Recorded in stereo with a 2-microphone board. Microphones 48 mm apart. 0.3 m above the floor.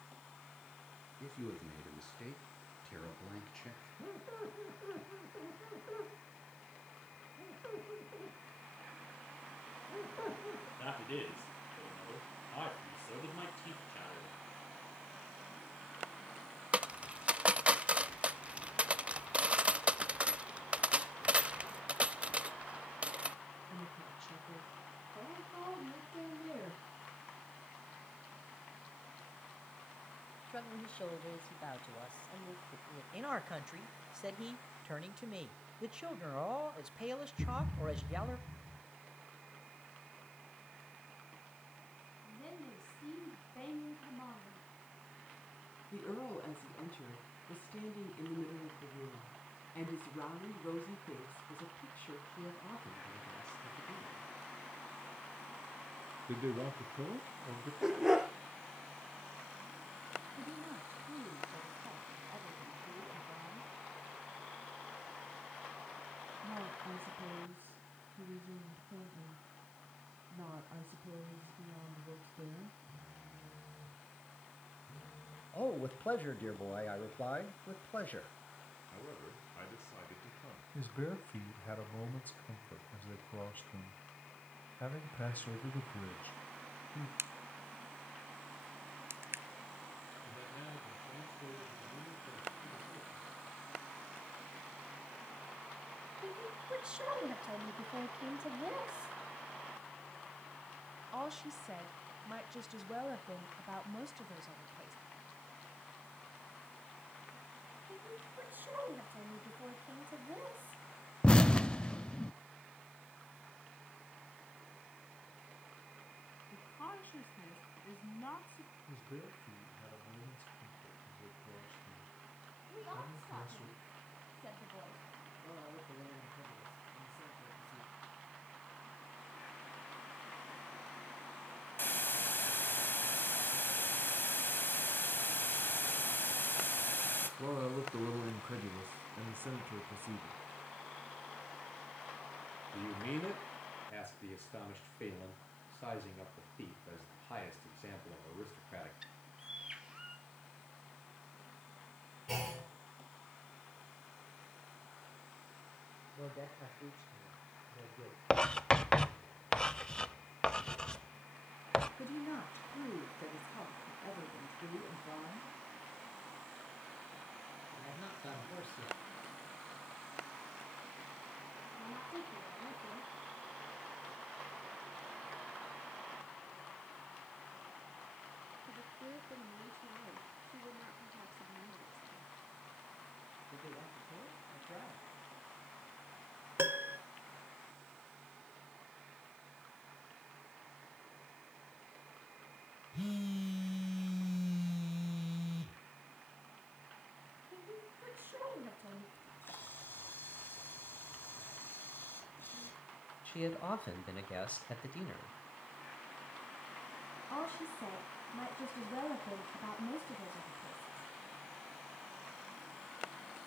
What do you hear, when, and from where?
1.2 s a man speaking: 15° left (ahead or behind), 4.5 m
4.0 s a squeak: 20° left (ahead or behind), 2.5 m
10.8 s a man speaking: 45° left (ahead or behind), 6.5 m
16.7 s a dropped coin: 30° right (ahead or behind), 0.6 m
23.7 s a woman speaking: 15° left (ahead or behind), 7.5 m
30.5 s a woman speaking: 25° left (ahead or behind), 1.3 m
33.1 s a man speaking: 20° right (ahead or behind), 1.1 m
37.4 s a thud: 45° right (ahead or behind), 1.9 m
42.2 s a woman speaking: 20° left (ahead or behind), 3.5 m
45.9 s a woman speaking: 40° left (ahead or behind), 3.5 m
52.3 s a man speaking: 20° left (ahead or behind), 3 m
56.3 s a man speaking: 55° right (ahead or behind), 3.5 m
57.8 s a dog barking: 10° right (ahead or behind), 2 m
60.4 s a woman speaking: 55° right (ahead or behind), 2 m
66.4 s a woman speaking: 50° right (ahead or behind), 1.9 m
72.9 s a phone buzzing: 65° left (ahead or behind), 6.5 m
75.5 s a man speaking: 35° left (ahead or behind), 1.6 m
78.9 s a man speaking: 75° left (ahead or behind), 4.5 m
80.7 s a man speaking: 40° left (ahead or behind), 2.0 m
87.2 s a crack: 65° right (ahead or behind), 0.5 m
90.2 s a man speaking: 75° left (ahead or behind), 7.5 m
96.2 s a woman speaking: 25° right (ahead or behind), 1.9 m
101.1 s a woman speaking: 10° right (ahead or behind), 1.6 m
107.9 s a woman speaking: 45° right (ahead or behind), 3 m
111.2 s an explosion: 20° left (ahead or behind), 0.5 m
116.5 s a woman speaking: 40° left (ahead or behind), 2 m
118.9 s a man speaking: 40° left (ahead or behind), 5 m
122.7 s a woman speaking: 5° right (ahead or behind), 1.9 m
125.4 s a man speaking: 10° left (ahead or behind), 4 m
131.8 s a hiss: 55° left (ahead or behind), 1.7 m
137.4 s a man speaking: 50° right (ahead or behind), 3 m
142.7 s a man speaking: 45° left (ahead or behind), 6.5 m
149.0 s a bird: 20° right (ahead or behind), 1.5 m
152.3 s a clunk: 5° left (ahead or behind), 9.5 m
156.2 s a man speaking: 80° left, 10 m
158.3 s writing: 20° left (ahead or behind), 0.7 m
162.0 s a woman speaking: 65° left (ahead or behind), 4 m
167.7 s a man speaking: 35° left (ahead or behind), 4.5 m
171.8 s a woman speaking: 40° left (ahead or behind), 6.5 m
178.7 s a woman speaking: 70° right (ahead or behind), 4 m
183.5 s a man speaking: 35° left (ahead or behind), 7 m
186.6 s a piano: 60° right (ahead or behind), 0.7 m
192.9 s a phone buzzing: 5° left (ahead or behind), 1.5 m
197.5 s a woman speaking: 55° right (ahead or behind), 2.5 m
199.2 s a camera shutter: 55° left (ahead or behind), 2.5 m
203.2 s a man speaking: 35° left (ahead or behind), 1.8 m
207.3 s a woman speaking: 50° left (ahead or behind), 3 m